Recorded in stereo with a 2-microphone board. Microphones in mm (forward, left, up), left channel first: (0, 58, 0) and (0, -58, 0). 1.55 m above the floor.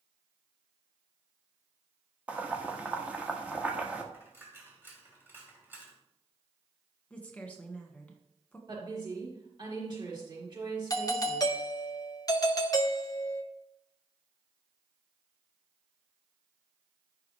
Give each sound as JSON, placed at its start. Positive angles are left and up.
{"t": 2.3, "sound": "boiling", "side_deg": -10, "distance_m": 1.1}
{"t": 4.1, "sound": "a dropped coin", "side_deg": -20, "distance_m": 2.5}
{"t": 7.1, "sound": "a woman speaking", "side_deg": 10, "distance_m": 1.5}
{"t": 8.7, "sound": "a woman speaking", "side_deg": -45, "distance_m": 4.0}
{"t": 10.9, "sound": "a doorbell", "side_deg": 30, "distance_m": 0.8}